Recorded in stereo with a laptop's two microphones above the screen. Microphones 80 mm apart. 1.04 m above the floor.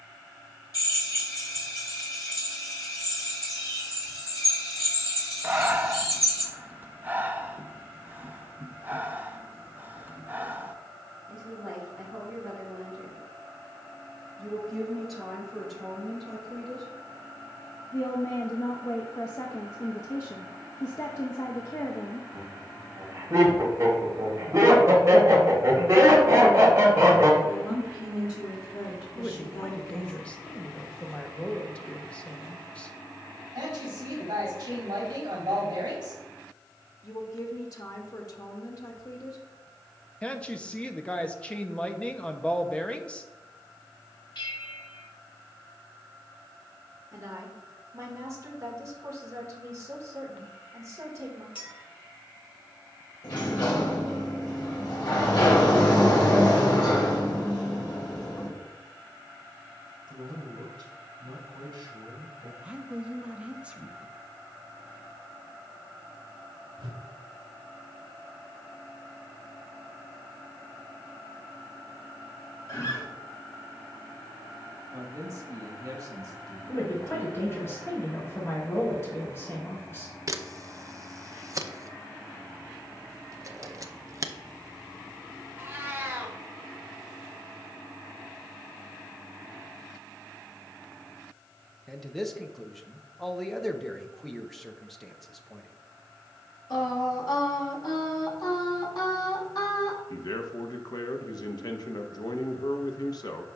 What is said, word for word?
This is life. I hope you're really willing to. You will give me time for atonement, I pleaded. The old man did not wait for a second invitation. He stepped inside the caravan. The lump came into her throat as she felt it dangerous thing, but for my rodent to be able to say names. Can't you see the guy's keen liking on ball bearings? You will give me time for atonement, I pleaded. Can't you see the guy's chain lightning on ball bearings? And I, my master, that discourses are to me so certain, and so take my... The woman looked, not quite sure. Why will you not answer me? It would be quite a dangerous thing, you know, for my roller to be able to say names. And to this conclusion, all the other very queer circumstances pointed. Uh, uh, uh, uh, uh, uh. He therefore declared his intention of joining her with himself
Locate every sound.
0.7 s a drill: 50° left (ahead or behind), 1.8 m
5.4 s breathing: 25° right (ahead or behind), 0.5 m
11.3 s a woman speaking: 10° right (ahead or behind), 3.5 m
14.4 s a woman speaking: centre (ahead or behind), 2 m
17.9 s a woman speaking: 35° left (ahead or behind), 0.8 m
22.3 s laughter: 35° right (ahead or behind), 2 m
27.4 s a woman speaking: 75° left (ahead or behind), 1.7 m
29.2 s a woman speaking: 15° left (ahead or behind), 1.1 m
33.5 s a woman speaking: 65° right (ahead or behind), 3 m
37.0 s a woman speaking: 50° left (ahead or behind), 1.6 m
40.2 s a woman speaking: 15° left (ahead or behind), 0.5 m
44.4 s a bell: 70° left (ahead or behind), 0.7 m
47.1 s a woman speaking: 40° right (ahead or behind), 1.6 m
51.5 s a clink: 80° left, 1.6 m
53.2 s a sliding door: 60° left (ahead or behind), 3.5 m
60.1 s a man speaking: 70° right (ahead or behind), 3 m
62.6 s a woman speaking: 15° right (ahead or behind), 0.7 m
66.8 s a whoosh: 65° right (ahead or behind), 1.1 m
72.7 s a guitar: 50° left (ahead or behind), 1.2 m
74.9 s a man speaking: 50° right (ahead or behind), 1.1 m
76.7 s a woman speaking: 35° left (ahead or behind), 3 m
80.3 s a camera shutter: 45° right (ahead or behind), 0.5 m
85.6 s a cat meowing: 25° right (ahead or behind), 0.8 m
91.9 s a man speaking: 5° left (ahead or behind), 0.5 m
96.7 s singing: 60° left (ahead or behind), 2 m
100.1 s a man speaking: 55° left (ahead or behind), 0.8 m